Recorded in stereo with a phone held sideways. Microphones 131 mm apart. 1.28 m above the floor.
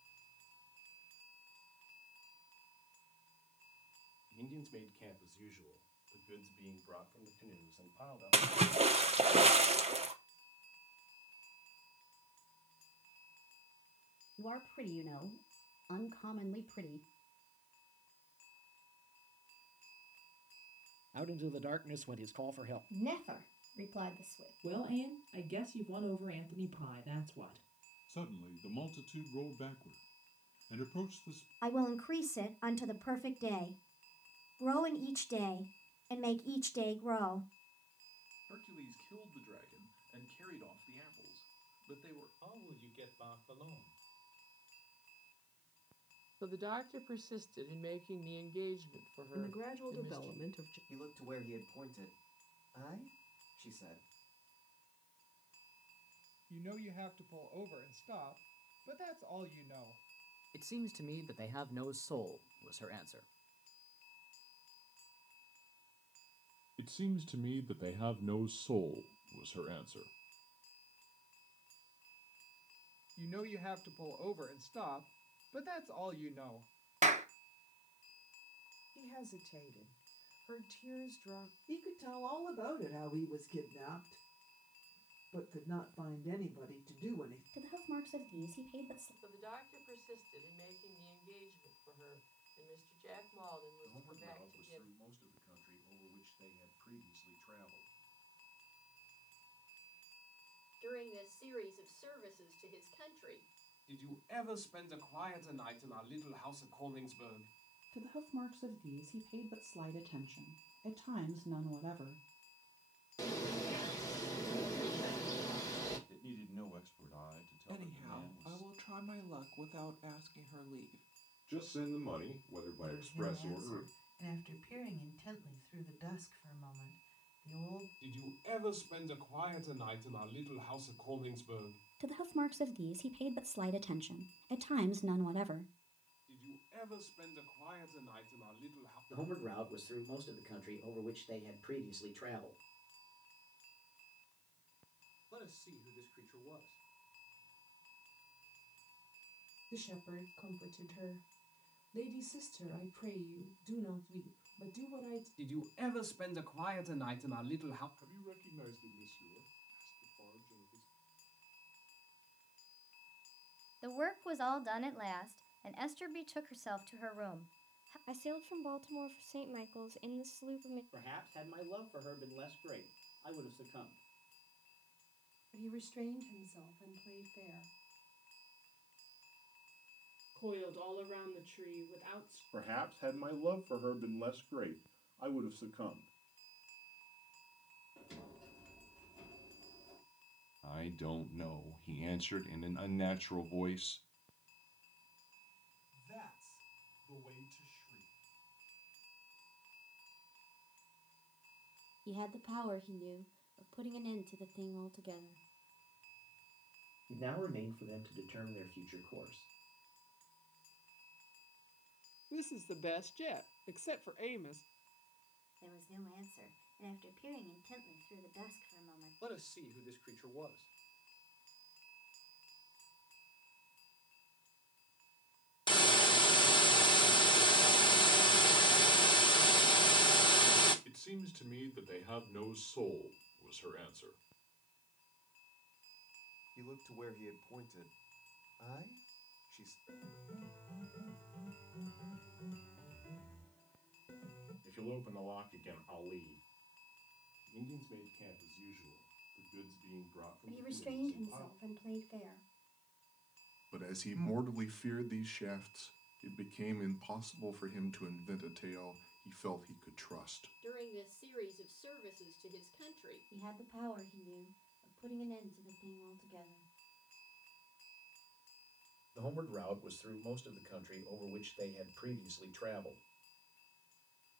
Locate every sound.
4.3 s a man speaking: 10° right (ahead or behind), 2.5 m; by 9.2 s 15° left (ahead or behind), 7 m
8.3 s a splash: 55° right (ahead or behind), 1.1 m
14.4 s a woman speaking: 55° left (ahead or behind), 1.1 m
21.1 s a man speaking: 75° right (ahead or behind), 0.6 m
22.9 s a woman speaking: 75° right (ahead or behind), 1.8 m
24.6 s a woman speaking: 80° right, 2.5 m
28.1 s a man speaking: 55° left (ahead or behind), 1.2 m
31.6 s a woman speaking: 20° left (ahead or behind), 1.3 m
38.5 s a man speaking: 10° right (ahead or behind), 2.5 m
42.4 s a man speaking: 60° right (ahead or behind), 3 m
46.4 s a woman speaking: 30° right (ahead or behind), 0.8 m
49.3 s a woman speaking: 15° left (ahead or behind), 0.9 m
50.9 s a man speaking: 15° left (ahead or behind), 6.5 m
56.5 s a woman speaking: 80° right, 1.1 m
60.5 s a man speaking: 25° right (ahead or behind), 0.7 m
66.8 s a man speaking: 40° right (ahead or behind), 0.5 m
73.2 s a woman speaking: 5° right (ahead or behind), 1.4 m
77.0 s a clap: 65° right (ahead or behind), 1.1 m
79.0 s a woman speaking: 30° left (ahead or behind), 1.6 m
81.7 s a woman speaking: 30° left (ahead or behind), 5 m
87.5 s a woman speaking: 65° right (ahead or behind), 3 m
89.2 s a woman speaking: centre (ahead or behind), 7 m
93.8 s a man speaking: 20° left (ahead or behind), 6.5 m
100.8 s a woman speaking: 10° left (ahead or behind), 5.5 m
103.9 s a man speaking: centre (ahead or behind), 5 m
107.9 s a woman speaking: 55° right (ahead or behind), 1.6 m
113.2 s a bird: 25° left (ahead or behind), 1.9 m
116.1 s a man speaking: 30° left (ahead or behind), 2.5 m
117.7 s a woman speaking: 45° right (ahead or behind), 1.8 m
121.5 s a man speaking: 5° right (ahead or behind), 3 m
122.8 s a woman speaking: 20° left (ahead or behind), 6.5 m
128.0 s a man speaking: 50° right (ahead or behind), 3.5 m
132.0 s a woman speaking: 55° right (ahead or behind), 1.1 m
136.3 s a man speaking: 5° right (ahead or behind), 3.5 m
139.1 s a man speaking: centre (ahead or behind), 3.5 m
145.3 s a man speaking: 25° left (ahead or behind), 4 m
149.7 s a woman speaking: 25° left (ahead or behind), 5.5 m
155.4 s a man speaking: 5° left (ahead or behind), 1.7 m
158.0 s a man speaking: 30° right (ahead or behind), 3.5 m
163.8 s a woman speaking: centre (ahead or behind), 0.8 m
168.1 s a woman speaking: 55° right (ahead or behind), 0.7 m
170.9 s a man speaking: 35° right (ahead or behind), 3.5 m
175.5 s a woman speaking: 5° right (ahead or behind), 5.5 m
180.3 s a woman speaking: 80° right, 2.5 m
182.5 s a man speaking: 35° right (ahead or behind), 2 m
188.0 s a sliding door: 5° right (ahead or behind), 3 m
190.6 s a man speaking: 50° left (ahead or behind), 0.9 m
195.9 s a man speaking: centre (ahead or behind), 7 m
202.1 s a woman speaking: 40° right (ahead or behind), 1.7 m
207.1 s a man speaking: 30° right (ahead or behind), 3 m
212.3 s a woman speaking: 60° left (ahead or behind), 0.6 m
215.6 s a woman speaking: 10° right (ahead or behind), 3 m
219.2 s a man speaking: 5° left (ahead or behind), 2.5 m
225.7 s a hiss: 40° left (ahead or behind), 1.0 m
230.8 s a man speaking: 5° left (ahead or behind), 4.5 m
236.6 s a man speaking: 25° left (ahead or behind), 1.7 m
239.9 s a piano: 15° left (ahead or behind), 1.4 m
244.6 s a man speaking: 15° right (ahead or behind), 4.5 m
247.5 s a man speaking: 35° right (ahead or behind), 3.5 m
250.5 s a woman speaking: 5° right (ahead or behind), 4.5 m
253.7 s a man speaking: centre (ahead or behind), 1.8 m
260.6 s a woman speaking: 35° left (ahead or behind), 3 m
263.3 s a woman speaking: 20° right (ahead or behind), 4.5 m
269.1 s a man speaking: 20° right (ahead or behind), 4.5 m